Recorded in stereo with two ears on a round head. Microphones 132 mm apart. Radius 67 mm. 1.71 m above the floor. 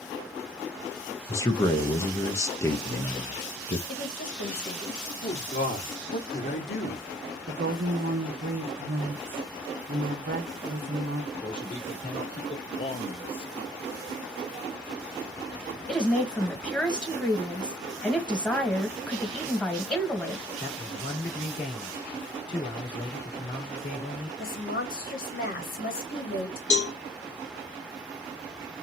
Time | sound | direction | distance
1.3 | a man speaking | 20° left (ahead or behind) | 0.7 m
3.9 | a woman speaking | 60° left (ahead or behind) | 2 m
5.2 | a man speaking | 60° left (ahead or behind) | 1.3 m
7.5 | a woman speaking | 55° right (ahead or behind) | 0.9 m
11.3 | a man speaking | 35° left (ahead or behind) | 3.5 m
12.7 | a man speaking | 40° left (ahead or behind) | 0.5 m
15.9 | a woman speaking | 10° left (ahead or behind) | 1.5 m
20.6 | a man speaking | 35° left (ahead or behind) | 3 m
24.4 | a woman speaking | 60° left (ahead or behind) | 2 m
26.7 | a cowbell | 45° left (ahead or behind) | 1.9 m